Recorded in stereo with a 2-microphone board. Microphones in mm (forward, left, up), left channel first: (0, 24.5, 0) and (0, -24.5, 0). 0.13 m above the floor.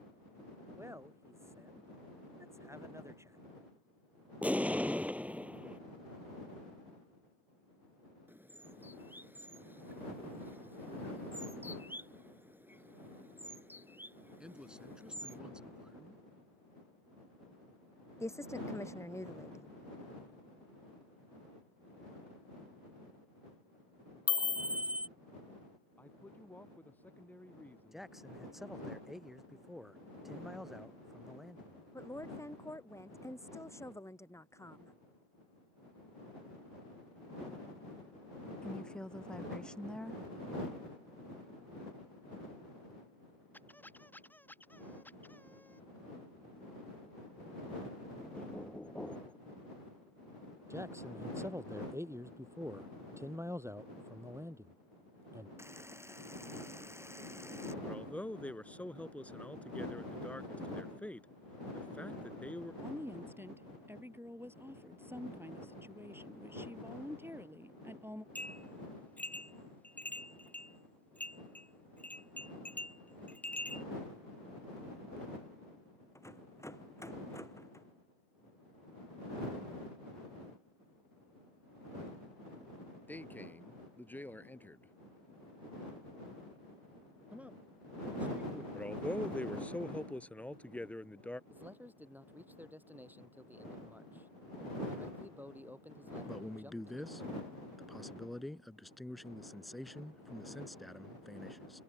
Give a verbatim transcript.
Well, he said, let's have another chat. Endless interest in one's environment? The assistant commissioner knew the lady. I put you off with a secondary reason. Jackson had settled there eight years before, ten miles out from the landing. But Lord Fancourt went, and still Chauvelin did not come. Can you feel the vibration there? Jackson had settled there eight years before, ten miles out from the landing. And although they were so helpless and altogether in the darkness to their fate, the fact that they were... On the instant, every girl was offered some kind of situation which she voluntarily and almost... Day came, the jailer entered. Come up. But although they were so helpless and altogether in the dark... His letters did not reach their destination till the end of March. Quickly, Bodhi opened his letter. But when we do this, the possibility of distinguishing the sensation from the sense datum vanishes.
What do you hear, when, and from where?
0.7 s a man speaking: 70° right (ahead or behind)
4.4 s an explosion: 30° right (ahead or behind)
8.3 s a bird: 45° right (ahead or behind)
14.4 s a man speaking: 20° right (ahead or behind)
18.2 s a woman speaking: 75° left (ahead or behind)
24.3 s a chime: 30° right (ahead or behind)
26.0 s a man speaking: 35° left (ahead or behind)
27.9 s a man speaking: 5° right (ahead or behind)
31.9 s a woman speaking: 75° left (ahead or behind)
38.6 s a woman speaking: 15° left (ahead or behind)
43.5 s a squeak: 40° left (ahead or behind)
48.3 s knocking: 20° left (ahead or behind)
50.7 s a man speaking: 70° right (ahead or behind)
55.6 s a camera shutter: 65° right (ahead or behind)
57.9 s a man speaking: 30° left (ahead or behind)
62.8 s a woman speaking: 55° right (ahead or behind)
68.3 s a bell: 30° left (ahead or behind)
76.2 s a rattle: 70° left (ahead or behind)
83.1 s a man speaking: 40° left (ahead or behind)
87.3 s a man speaking: 30° right (ahead or behind)
88.8 s a man speaking: 25° left (ahead or behind)
91.5 s a man speaking: 40° right (ahead or behind)
96.3 s a man speaking: centre (ahead or behind)